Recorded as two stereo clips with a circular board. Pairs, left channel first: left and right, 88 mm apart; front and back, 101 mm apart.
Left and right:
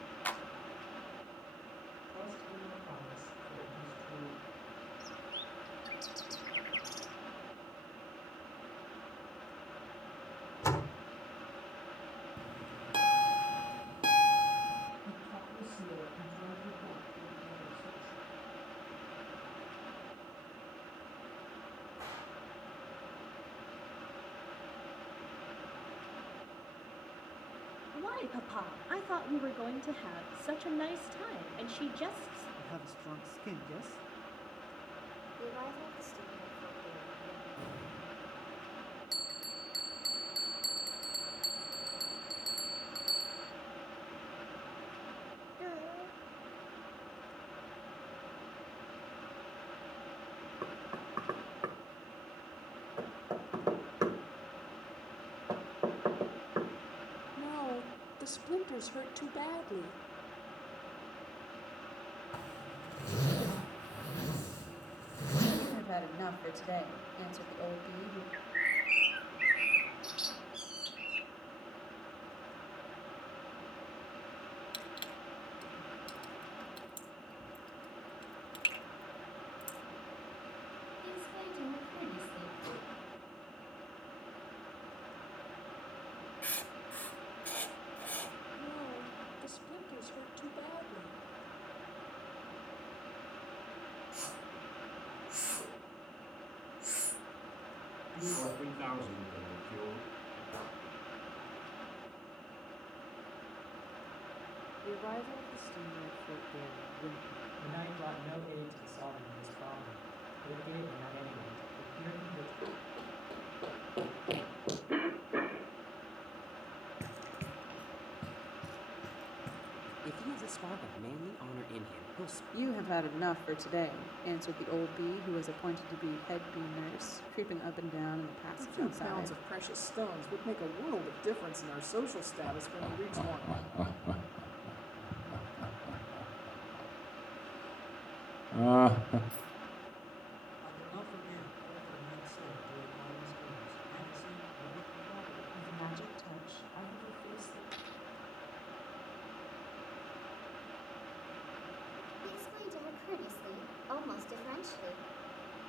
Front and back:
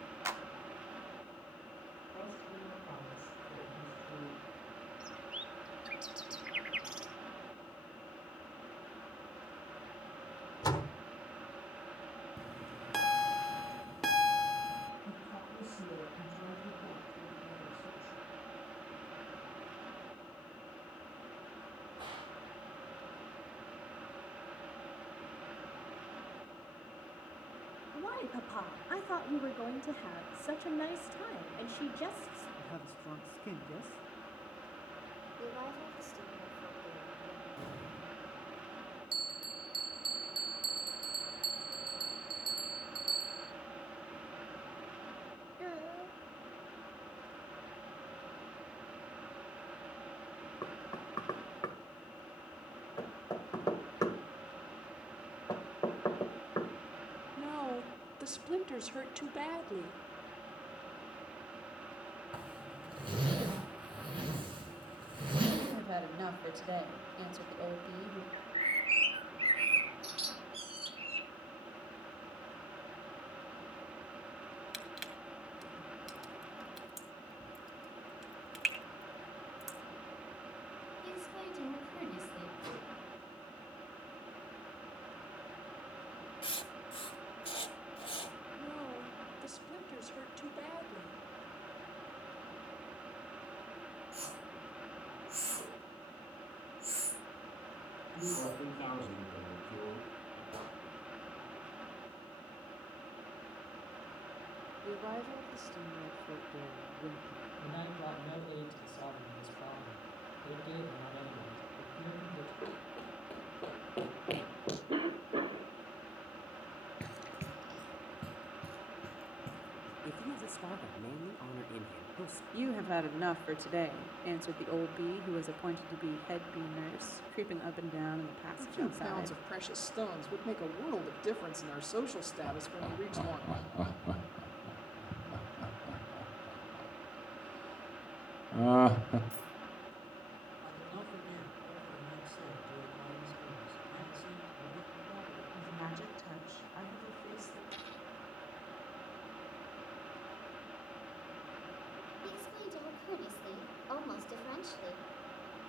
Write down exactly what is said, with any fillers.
Why, Papa? I thought we were going to have such a nice time, and she just... You have a strong skin, yes? The arrival of the steamer for splinters hurt too badly. I've had enough for today, answered the old bee. He's fighting furiously. One thousand The arrival of the steamer at Fort Garry, Winnipeg. The night brought no aid to the solving of this problem, but it gave them, at any rate, a clear conviction. If he has a spark of manly honor in him, he'll... You have had enough for today, answered the old bee, who was appointed to be head bee nurse, creeping up and down in the passage outside. A few pounds of precious stones would make a world of difference in our social status when we reach one. Uh. I will not forget all that I had said during my experience. I had seen a with a magic touch. I have effaced the... He explained to her courteously, almost deferentially.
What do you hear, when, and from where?
0.2 s a clap: 145° left, 1.0 m
2.1 s a woman speaking: 75° right, 8.5 m
5.0 s a bird: 105° left, 1.4 m
10.6 s a door slam: 40° left, 1.1 m
12.4 s a bell: 90° right, 1.4 m
15.1 s a woman speaking: 65° right, 10 m
22.0 s a gunshot: 140° right, 9.5 m
27.9 s a woman speaking: 20° right, 1.3 m
32.6 s a man speaking: 15° right, 0.8 m
35.4 s a woman speaking: 135° right, 1.6 m
37.6 s an explosion: 130° right, 9 m
39.1 s a bell: 175° right, 1.3 m
45.6 s a child speaking: 115° right, 0.5 m
50.6 s knocking: 50° right, 1.5 m
57.4 s a woman speaking: 100° left, 1.2 m
62.3 s a zipper: 145° left, 6 m
65.5 s a woman speaking: 140° left, 2.5 m
68.3 s a bird: 170° right, 1.8 m
74.7 s crushing: 90° left, 2 m
81.0 s a woman speaking: 90° right, 4 m
82.6 s a microwave: 135° left, 6.5 m
86.4 s writing: 20° left, 1.4 m
88.6 s a woman speaking: 95° left, 1.9 m
94.1 s a whoosh: 170° right, 7.5 m
98.1 s a man speaking: 30° right, 3.5 m
100.5 s an explosion: 155° right, 8.5 m
104.8 s a woman speaking: 145° left, 0.9 m
107.6 s a man speaking: 30° right, 3 m
112.6 s running footsteps: 75° right, 7 m
114.9 s a cough: 160° right, 1.7 m
117.0 s running footsteps: 65° right, 0.5 m; by 119.9 s straight behind, 2.5 m
120.0 s a woman speaking: 20° left, 0.7 m
122.5 s a woman speaking: 120° left, 1.0 m
128.6 s a woman speaking: 75° right, 1.1 m
132.4 s laughter: 55° left, 1.1 m
139.3 s a dropped coin: 115° right, 4 m
140.6 s a man speaking: 150° left, 3.5 m
145.5 s a woman speaking: 125° left, 4 m
147.7 s a dropped coin: 175° right, 8 m
152.2 s a woman speaking: 40° right, 2.5 m